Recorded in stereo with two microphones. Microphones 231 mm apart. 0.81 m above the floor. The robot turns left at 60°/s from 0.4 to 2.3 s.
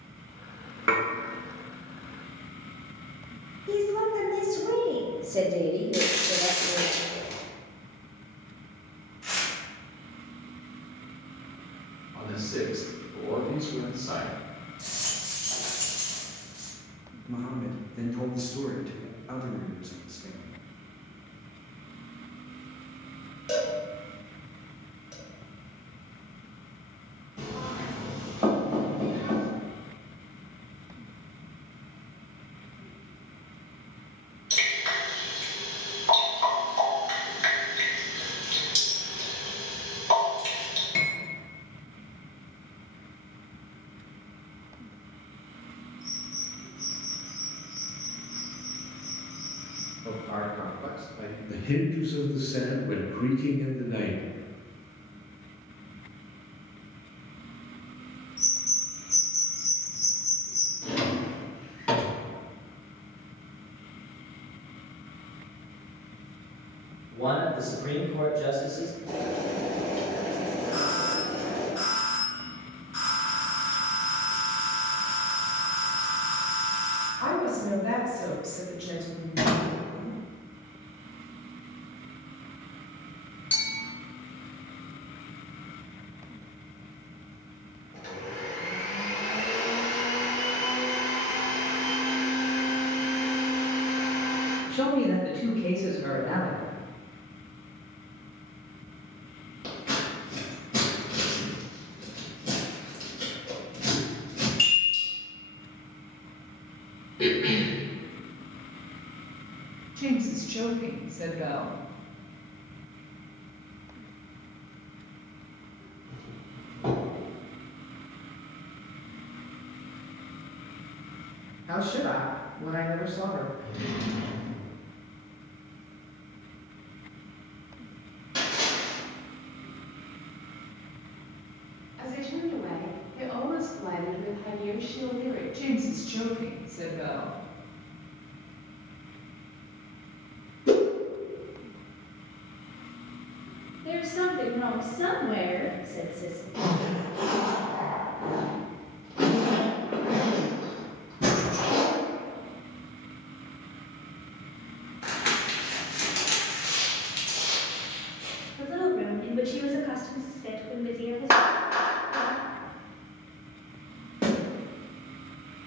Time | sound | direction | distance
0.9 | dishes clattering | 65° right (ahead or behind) | 0.5 m
3.7 | a woman speaking | 15° right (ahead or behind) | 0.7 m
5.9 | a crack | 45° left (ahead or behind) | 0.7 m
9.2 | tearing paper | centre (ahead or behind) | 0.6 m
12.1 | a man speaking | 5° right (ahead or behind) | 1.7 m
14.8 | a rattle | 20° right (ahead or behind) | 1.0 m
17.3 | a man speaking | 5° left (ahead or behind) | 0.6 m
23.5 | a cowbell | 5° right (ahead or behind) | 0.8 m
27.4 | knocking | 35° right (ahead or behind) | 1.0 m
34.5 | dripping | 75° right (ahead or behind) | 1.0 m
41.0 | cutlery clinking | 45° left (ahead or behind) | 0.6 m
46.0 | a bird | 50° left (ahead or behind) | 0.9 m
50.0 | a man speaking | 25° right (ahead or behind) | 0.6 m
51.5 | a man speaking | 45° left (ahead or behind) | 0.6 m
58.4 | a bird | 50° left (ahead or behind) | 0.6 m
60.8 | a drawer | 5° left (ahead or behind) | 0.7 m
67.1 | a man speaking | 55° right (ahead or behind) | 1.8 m
69.1 | boiling | 5° left (ahead or behind) | 1.6 m
70.7 | a doorbell | 15° right (ahead or behind) | 1.6 m
77.2 | a woman speaking | 50° right (ahead or behind) | 2.0 m
79.4 | a door slam | 45° right (ahead or behind) | 1.1 m
83.5 | a bell | 55° left (ahead or behind) | 0.6 m
87.9 | a blender | 35° left (ahead or behind) | 0.7 m
94.7 | a man speaking | 30° left (ahead or behind) | 0.7 m
99.6 | scissors | 35° right (ahead or behind) | 1.1 m
104.6 | a chime | 40° left (ahead or behind) | 1.0 m
107.2 | a cough | 25° left (ahead or behind) | 0.8 m
110.0 | a woman speaking | 40° right (ahead or behind) | 0.5 m
116.1 | a doorbell | 20° right (ahead or behind) | 1.2 m
121.7 | a man speaking | 35° right (ahead or behind) | 1.1 m
123.6 | a drawer | 55° left (ahead or behind) | 0.9 m
128.3 | a splash | 20° right (ahead or behind) | 1.0 m
132.0 | a woman speaking | 20° right (ahead or behind) | 1.9 m
135.5 | a woman speaking | 25° right (ahead or behind) | 1.1 m
140.7 | a whoosh | 75° left (ahead or behind) | 1.2 m
143.8 | a woman speaking | 30° left (ahead or behind) | 0.9 m
146.5 | a zipper | 20° right (ahead or behind) | 1.5 m
151.2 | breathing | 40° right (ahead or behind) | 1.1 m
155.0 | crumpling | 50° left (ahead or behind) | 0.7 m
156.6 | footsteps | 15° left (ahead or behind) | 1.0 m
158.6 | a woman speaking | centre (ahead or behind) | 1.5 m
161.3 | a clap | 10° right (ahead or behind) | 0.7 m
164.2 | a snare drum | 5° left (ahead or behind) | 1.0 m